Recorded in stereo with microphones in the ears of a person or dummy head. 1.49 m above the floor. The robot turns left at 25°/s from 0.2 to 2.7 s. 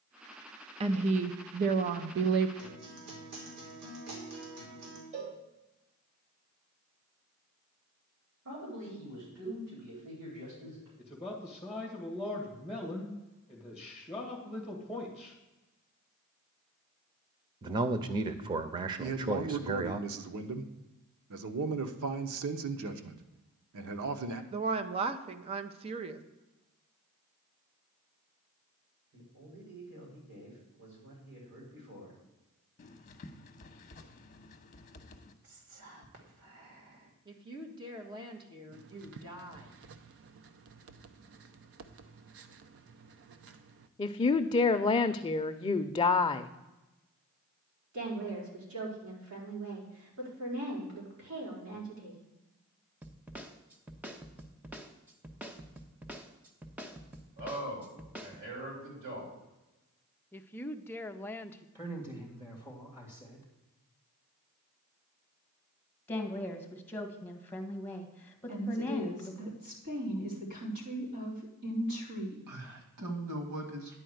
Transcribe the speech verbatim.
And he thereon believed. Probably he was doomed to be a figure just as. It's about the size of a large melon and has sharp little points. The knowledge needed for a rational he had choice long very often. Missus Wyndham as a woman of fine sense and judgment, and had often. Though I am laughing, I am serious. The only detail he gave was one he had heard before. Subwoofer. If you dare land here, you die. If you dare land here, you die. Dan Wares was joking in a friendly way, but Fernand looked pale and agitated. Oh, the hair of the dog. If you dare land here. Turning to him, therefore, I said. Danglars was joking in a friendly way, but Fernand looked. That Spain is the country of intrigue. I don't know what is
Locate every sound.
0.8 s a woman speaking: 30° right, 0.6 m; by 2.5 s 75° right, 0.6 m
2.6 s a guitar: 80° right, 3.5 m
5.1 s a cowbell: 35° right (ahead or behind), 3 m
8.4 s a man speaking: 90° right, 4.5 m
11.0 s a man speaking: 5° right (ahead or behind), 1.8 m
17.6 s a man speaking: 20° right (ahead or behind), 0.6 m
19.0 s a man speaking: 75° right (ahead or behind), 1.0 m
24.5 s a woman speaking: 30° right (ahead or behind), 0.8 m
29.1 s a man speaking: 75° right (ahead or behind), 6 m
32.8 s writing: 40° left (ahead or behind), 0.9 m
35.4 s whispering: 80° right, 2.5 m
37.2 s a woman speaking: 25° right (ahead or behind), 1.6 m
38.7 s writing: 65° right (ahead or behind), 0.6 m
44.0 s a woman speaking: 20° left (ahead or behind), 0.5 m
47.9 s a woman speaking: 75° right (ahead or behind), 4 m
53.0 s a snare drum: 10° right (ahead or behind), 0.8 m
57.4 s a man speaking: 60° right (ahead or behind), 6 m
60.3 s a woman speaking: 10° left (ahead or behind), 0.6 m
61.8 s a man speaking: 10° right (ahead or behind), 3 m
66.1 s a woman speaking: 10° left (ahead or behind), 1.5 m
68.5 s a woman speaking: 55° right (ahead or behind), 4.5 m
72.5 s a man speaking: 75° right (ahead or behind), 2.5 m